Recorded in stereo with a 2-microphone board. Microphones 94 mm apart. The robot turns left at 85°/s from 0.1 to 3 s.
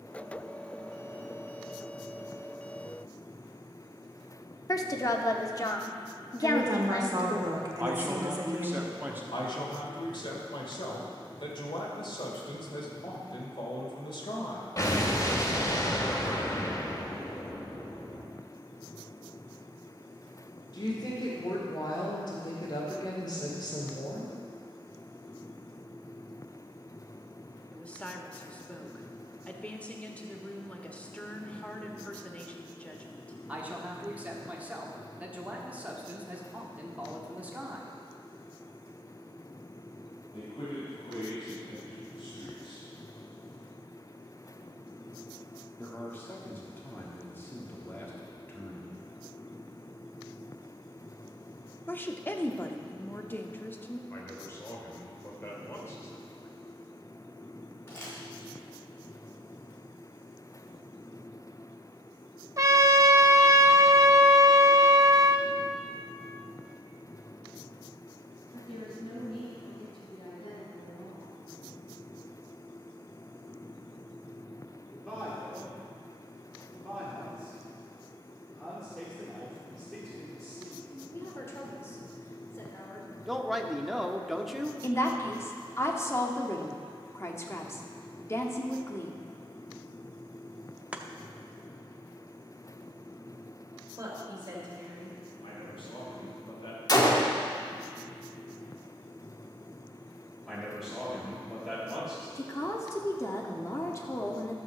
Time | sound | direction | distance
4.7 | a woman speaking | 40° left (ahead or behind) | 0.9 m
6.4 | a woman speaking | 45° right (ahead or behind) | 1.5 m
7.8 | a man speaking | 20° right (ahead or behind) | 1.2 m
9.3 | a man speaking | 60° left (ahead or behind) | 2 m
14.8 | an explosion | 40° left (ahead or behind) | 1.6 m
20.7 | a woman speaking | 50° left (ahead or behind) | 1.8 m
27.7 | a woman speaking | 15° left (ahead or behind) | 1.2 m
33.5 | a man speaking | 15° right (ahead or behind) | 1.5 m
40.3 | a man speaking | 75° left (ahead or behind) | 3 m
45.8 | a man speaking | 20° left (ahead or behind) | 1.4 m
51.9 | a woman speaking | 20° left (ahead or behind) | 0.7 m
54.1 | a man speaking | 25° left (ahead or behind) | 2 m
57.9 | crumpling | 30° left (ahead or behind) | 4 m
62.6 | a trumpet | 35° right (ahead or behind) | 0.6 m
68.5 | a woman speaking | 75° left (ahead or behind) | 4.5 m
74.9 | a man speaking | centre (ahead or behind) | 1.8 m
81.1 | a woman speaking | 25° left (ahead or behind) | 1.8 m
83.3 | a man speaking | 5° right (ahead or behind) | 0.7 m
84.8 | a woman speaking | 30° left (ahead or behind) | 1.0 m
90.9 | chopping | 15° right (ahead or behind) | 0.7 m
94.0 | a woman speaking | 35° right (ahead or behind) | 2 m
95.4 | a man speaking | 60° left (ahead or behind) | 4.5 m
96.9 | a gunshot | 45° left (ahead or behind) | 1.4 m
100.5 | a man speaking | 5° left (ahead or behind) | 3 m
102.3 | a woman speaking | 30° left (ahead or behind) | 0.9 m